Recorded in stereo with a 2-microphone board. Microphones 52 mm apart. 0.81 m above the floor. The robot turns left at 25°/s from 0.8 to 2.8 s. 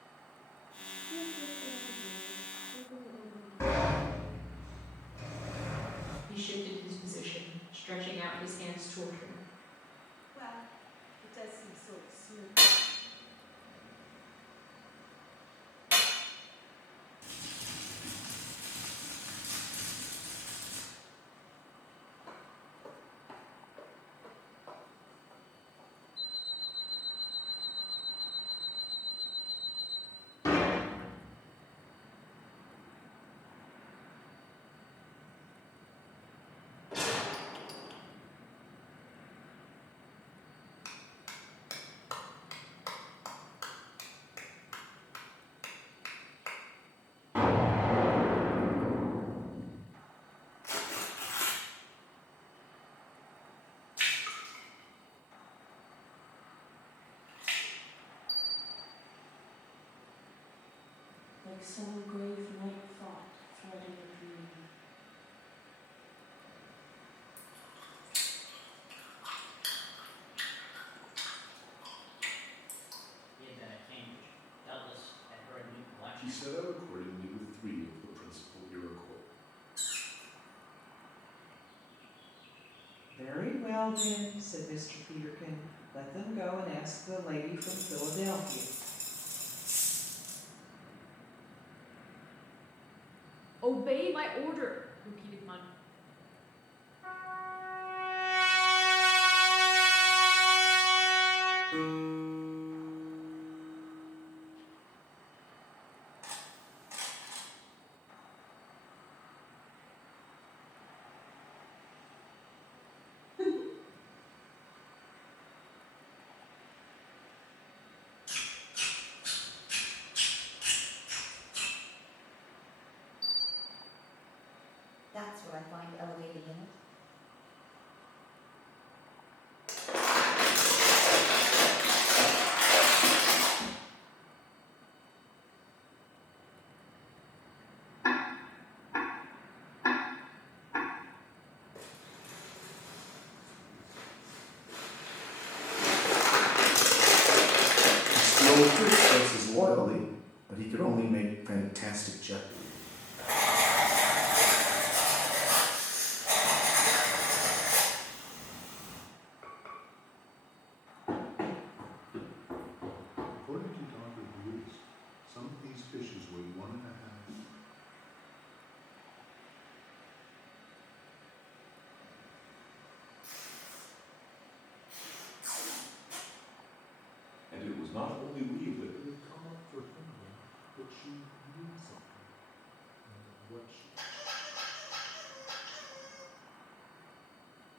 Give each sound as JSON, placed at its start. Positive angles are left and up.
{"t": 1.1, "sound": "a woman speaking", "azimuth_deg": -25, "distance_m": 0.7}
{"t": 3.6, "sound": "a sliding door", "side_deg": 55, "distance_m": 1.3}
{"t": 6.3, "sound": "a woman speaking", "side_deg": -10, "distance_m": 2.0}
{"t": 10.3, "sound": "a woman speaking", "side_deg": 60, "distance_m": 1.2}
{"t": 12.6, "sound": "hammering", "side_deg": -35, "distance_m": 1.0}
{"t": 17.2, "sound": "crumpling", "side_deg": -40, "distance_m": 0.6}
{"t": 22.3, "sound": "footsteps", "side_deg": 20, "distance_m": 1.4}
{"t": 26.2, "sound": "an alarm clock", "side_deg": 10, "distance_m": 0.7}
{"t": 30.4, "sound": "dishes clattering", "side_deg": 70, "distance_m": 1.4}
{"t": 36.9, "sound": "a gunshot", "side_deg": -5, "distance_m": 0.7}
{"t": 40.9, "sound": "a clap", "side_deg": 65, "distance_m": 0.6}
{"t": 47.4, "sound": "an explosion", "side_deg": -35, "distance_m": 1.4}
{"t": 50.6, "sound": "tearing paper", "side_deg": 55, "distance_m": 0.5}
{"t": 54.0, "sound": "a splash", "side_deg": -30, "distance_m": 0.8}
{"t": 58.3, "sound": "a bell", "side_deg": 35, "distance_m": 0.8}
{"t": 61.4, "sound": "a woman speaking", "side_deg": 55, "distance_m": 1.7}
{"t": 67.4, "sound": "chewing", "side_deg": -5, "distance_m": 1.1}
{"t": 73.4, "sound": "a man speaking", "side_deg": 35, "distance_m": 1.2}
{"t": 76.2, "sound": "a man speaking", "side_deg": 0, "distance_m": 1.1}
{"t": 79.8, "sound": "a bird", "side_deg": -60, "distance_m": 2.0}
{"t": 83.1, "sound": "a woman speaking", "side_deg": 20, "distance_m": 1.0}
{"t": 87.6, "sound": "a dropped coin", "side_deg": -55, "distance_m": 0.6}
{"t": 93.6, "sound": "a woman speaking", "side_deg": -15, "distance_m": 0.6}
{"t": 97.0, "sound": "a trumpet", "side_deg": -65, "distance_m": 1.8}
{"t": 101.7, "sound": "a guitar", "side_deg": 0, "distance_m": 1.2}
{"t": 106.2, "sound": "cutlery clinking", "side_deg": -50, "distance_m": 0.6}
{"t": 113.4, "sound": "a giggle", "side_deg": -15, "distance_m": 1.9}
{"t": 118.3, "sound": "chewing", "side_deg": 20, "distance_m": 1.4}
{"t": 123.2, "sound": "a bell", "side_deg": 15, "distance_m": 1.1}
{"t": 125.1, "sound": "a woman speaking", "side_deg": -20, "distance_m": 0.7}
{"t": 129.7, "sound": "crumpling", "side_deg": 20, "distance_m": 1.1}
{"t": 133.6, "sound": "a thud", "side_deg": -75, "distance_m": 0.8}
{"t": 138.0, "sound": "ticking", "side_deg": 70, "distance_m": 0.7}
{"t": 141.8, "sound": "crumpling", "side_deg": 70, "distance_m": 1.5}
{"t": 145.8, "sound": "crumpling", "side_deg": 55, "distance_m": 0.7}
{"t": 148.2, "sound": "a man speaking", "side_deg": -50, "distance_m": 0.8}
{"t": 152.5, "sound": "writing", "side_deg": -45, "distance_m": 1.2}
{"t": 159.4, "sound": "frying", "side_deg": 55, "distance_m": 0.9}
{"t": 161.1, "sound": "running footsteps", "side_deg": 35, "distance_m": 1.6}
{"t": 163.3, "sound": "a man speaking", "side_deg": -65, "distance_m": 1.1}
{"t": 167.3, "sound": "a snare drum", "side_deg": 70, "distance_m": 1.4}
{"t": 173.2, "sound": "tape being pulled", "side_deg": -20, "distance_m": 1.3}
{"t": 177.5, "sound": "a man speaking", "side_deg": -5, "distance_m": 1.4}
{"t": 179.0, "sound": "a man speaking", "side_deg": 25, "distance_m": 0.7}
{"t": 184.0, "sound": "a squeak", "side_deg": 65, "distance_m": 1.6}